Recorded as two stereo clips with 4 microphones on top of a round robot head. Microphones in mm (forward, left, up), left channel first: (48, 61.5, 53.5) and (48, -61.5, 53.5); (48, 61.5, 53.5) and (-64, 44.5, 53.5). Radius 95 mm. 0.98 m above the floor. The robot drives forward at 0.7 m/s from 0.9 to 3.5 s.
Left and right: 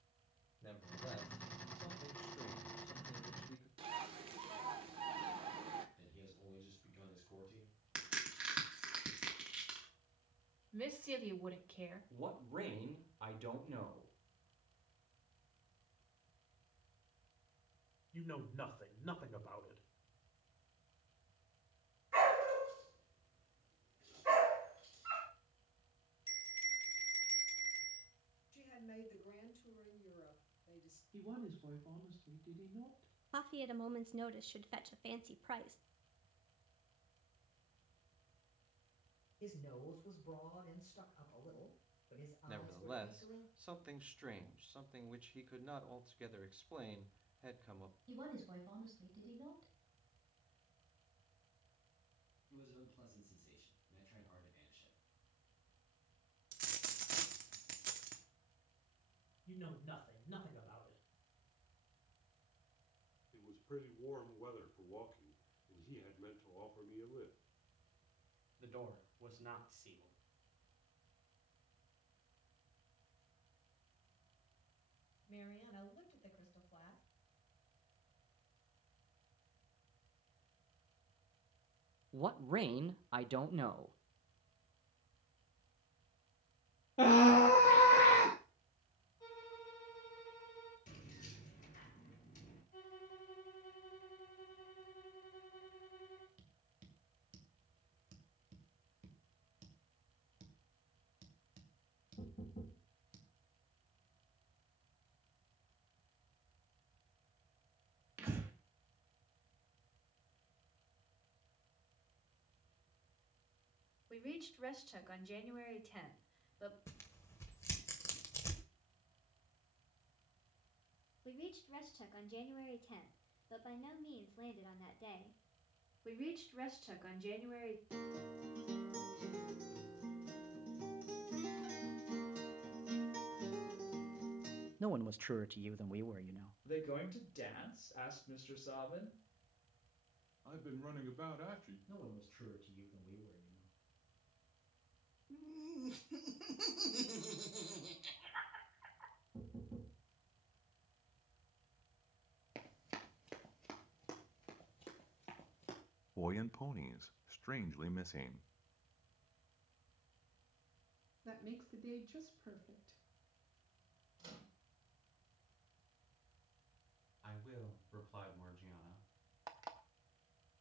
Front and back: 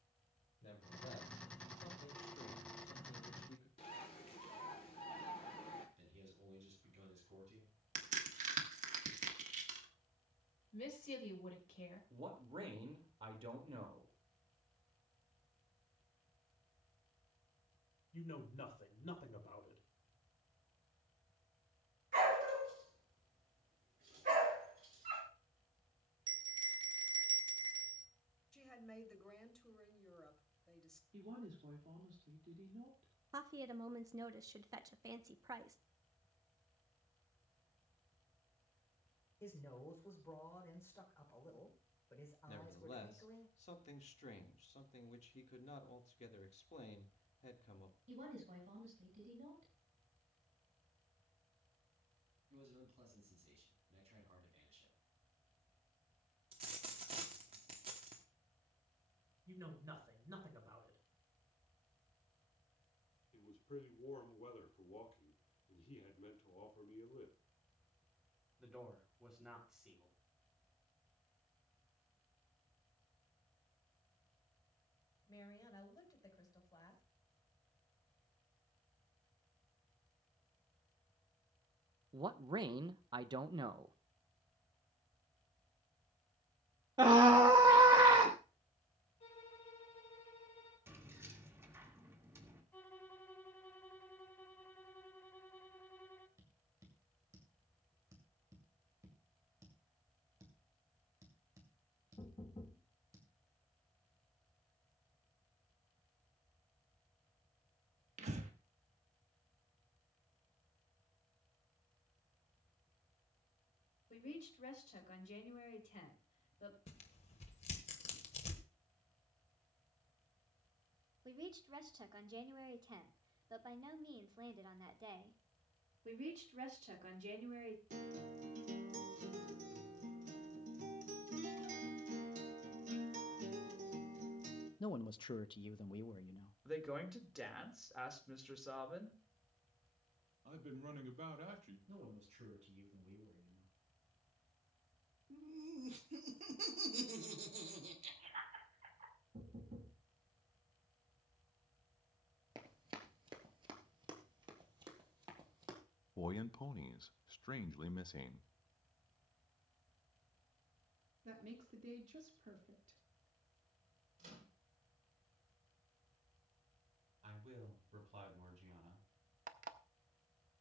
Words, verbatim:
Nevertheless, something strange, something which we could. And he has only just begun his courting. Miss Celia wouldn't care. What rain, I don't know. You know nothing, nothing about it. She had made the grand tour in Europe. They dis- He won his wife honestly, did he not? Coffee at a moment's notice should fetch a fancy price. His nose was broad and stuck up a little, but his eyes Nevertheless, were twinkling. Something strange, something which he could not altogether explain, had come up. He won his wife honestly, did he not? It was an unpleasant sensation, and I tried hard to banish it. You know nothing, nothing about it. It was pretty warm weather for walking, and he had meant to offer me a lift. The door was not sealed. Mariana looked at the crystal flask. What rain, I don't know. We reached Reszczuk on January tenth, but We reached Reszczuk on January tenth, but by no means landed on that day. We reached Reszczuk on January No one was truer to you than we were, you know. Are they going to dance? Asked Mister Savin. I've been running about after you. No one was truer to you than we were, you know. Boy and ponies, strangely missing. That makes the day just perfect. I will, replied Morgiana.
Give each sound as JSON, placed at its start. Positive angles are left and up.
{"t": 0.6, "sound": "a man speaking", "azimuth_deg": 20, "distance_m": 3.5}
{"t": 3.8, "sound": "a bird", "azimuth_deg": -50, "distance_m": 1.0}
{"t": 6.0, "sound": "a man speaking", "azimuth_deg": 175, "distance_m": 8.5}
{"t": 8.0, "sound": "a crack", "azimuth_deg": -170, "distance_m": 1.5}
{"t": 10.7, "sound": "a woman speaking", "azimuth_deg": -15, "distance_m": 4.0}
{"t": 12.1, "sound": "a man speaking", "azimuth_deg": -125, "distance_m": 2.0}
{"t": 18.1, "sound": "a man speaking", "azimuth_deg": 10, "distance_m": 3.5}
{"t": 22.1, "sound": "a dog barking", "azimuth_deg": -165, "distance_m": 4.0}
{"t": 26.3, "sound": "a bell", "azimuth_deg": 145, "distance_m": 1.0}
{"t": 28.5, "sound": "a woman speaking", "azimuth_deg": 95, "distance_m": 2.5}
{"t": 31.1, "sound": "a woman speaking", "azimuth_deg": -145, "distance_m": 2.0}
{"t": 33.3, "sound": "a woman speaking", "azimuth_deg": -120, "distance_m": 0.8}
{"t": 39.4, "sound": "a man speaking", "azimuth_deg": 75, "distance_m": 3.5}
{"t": 42.5, "sound": "a man speaking", "azimuth_deg": -10, "distance_m": 1.7}
{"t": 48.1, "sound": "a woman speaking", "azimuth_deg": -155, "distance_m": 6.0}
{"t": 52.5, "sound": "a man speaking", "azimuth_deg": 165, "distance_m": 7.0}
{"t": 56.5, "sound": "a dropped coin", "azimuth_deg": -115, "distance_m": 0.8}
{"t": 59.5, "sound": "a man speaking", "azimuth_deg": 130, "distance_m": 5.5}
{"t": 63.3, "sound": "a man speaking", "azimuth_deg": 35, "distance_m": 3.0}
{"t": 68.6, "sound": "a man speaking", "azimuth_deg": -85, "distance_m": 3.5}
{"t": 75.3, "sound": "a woman speaking", "azimuth_deg": 65, "distance_m": 4.5}
{"t": 82.1, "sound": "a man speaking", "azimuth_deg": -125, "distance_m": 0.5}
{"t": 87.0, "sound": "a scream", "azimuth_deg": 135, "distance_m": 1.5}
{"t": 89.2, "sound": "a violin", "azimuth_deg": 30, "distance_m": 4.0}
{"t": 90.9, "sound": "keys jangling", "azimuth_deg": 120, "distance_m": 2.0}
{"t": 92.7, "sound": "a violin", "azimuth_deg": 80, "distance_m": 1.4}
{"t": 96.4, "sound": "tapping", "azimuth_deg": -110, "distance_m": 2.5}
{"t": 102.2, "sound": "knocking", "azimuth_deg": 60, "distance_m": 1.3}
{"t": 108.2, "sound": "breathing", "azimuth_deg": -160, "distance_m": 1.2}
{"t": 114.1, "sound": "a woman speaking", "azimuth_deg": 0, "distance_m": 4.0}
{"t": 116.9, "sound": "tearing paper", "azimuth_deg": 25, "distance_m": 1.2}
{"t": 121.2, "sound": "a woman speaking", "azimuth_deg": 140, "distance_m": 1.5}
{"t": 126.0, "sound": "a woman speaking", "azimuth_deg": -175, "distance_m": 2.5}
{"t": 127.9, "sound": "a guitar", "azimuth_deg": -170, "distance_m": 1.3}
{"t": 134.8, "sound": "a man speaking", "azimuth_deg": -20, "distance_m": 0.6}
{"t": 136.7, "sound": "a woman speaking", "azimuth_deg": 100, "distance_m": 1.9}
{"t": 140.4, "sound": "a man speaking", "azimuth_deg": -160, "distance_m": 1.6}
{"t": 141.9, "sound": "a man speaking", "azimuth_deg": 175, "distance_m": 5.5}
{"t": 145.3, "sound": "laughter", "azimuth_deg": -175, "distance_m": 2.5}
{"t": 149.3, "sound": "knocking", "azimuth_deg": -175, "distance_m": 1.5}
{"t": 152.6, "sound": "running footsteps", "azimuth_deg": -125, "distance_m": 1.1}
{"t": 156.2, "sound": "a man speaking", "azimuth_deg": 30, "distance_m": 0.7}
{"t": 161.2, "sound": "a woman speaking", "azimuth_deg": -155, "distance_m": 2.0}
{"t": 164.2, "sound": "a microwave", "azimuth_deg": -150, "distance_m": 4.5}
{"t": 167.2, "sound": "a man speaking", "azimuth_deg": 175, "distance_m": 4.5}
{"t": 169.5, "sound": "an alarm clock", "azimuth_deg": -160, "distance_m": 0.6}